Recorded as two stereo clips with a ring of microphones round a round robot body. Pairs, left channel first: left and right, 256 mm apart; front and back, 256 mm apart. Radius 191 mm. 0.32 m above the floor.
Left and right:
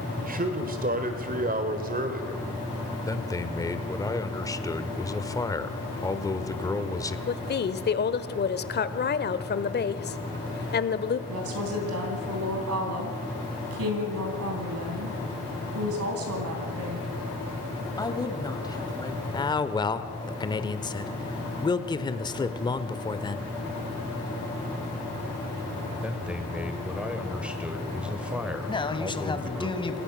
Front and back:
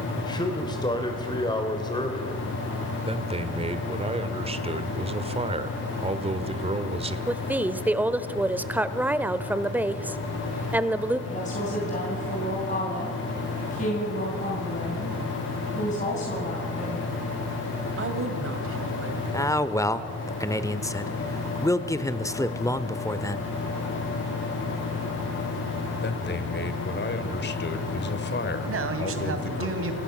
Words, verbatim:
Should have started three hours earlier. Then they made what I understood was a fire, although the girl was... With these, the oldest wood is cut right out from the base, and the blue... Thus was it done for Lord Allah, King of Northumberland, who was also not there. I would not have my... Ah, well, the Canadian said. We'll give him the slip long before then. Then they made what I understood was a fire. Now you shall have the doom you...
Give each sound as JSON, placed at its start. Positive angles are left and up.
{"t": 0.2, "sound": "a man speaking", "azimuth_deg": -65, "distance_m": 1.4}
{"t": 3.1, "sound": "a man speaking", "azimuth_deg": 150, "distance_m": 1.5}
{"t": 7.3, "sound": "a woman speaking", "azimuth_deg": 100, "distance_m": 1.2}
{"t": 11.3, "sound": "a woman speaking", "azimuth_deg": -65, "distance_m": 3.5}
{"t": 18.0, "sound": "a woman speaking", "azimuth_deg": 160, "distance_m": 2.5}
{"t": 19.3, "sound": "a man speaking", "azimuth_deg": 55, "distance_m": 1.0}
{"t": 26.0, "sound": "a man speaking", "azimuth_deg": -5, "distance_m": 1.4}
{"t": 28.7, "sound": "a man speaking", "azimuth_deg": 160, "distance_m": 2.5}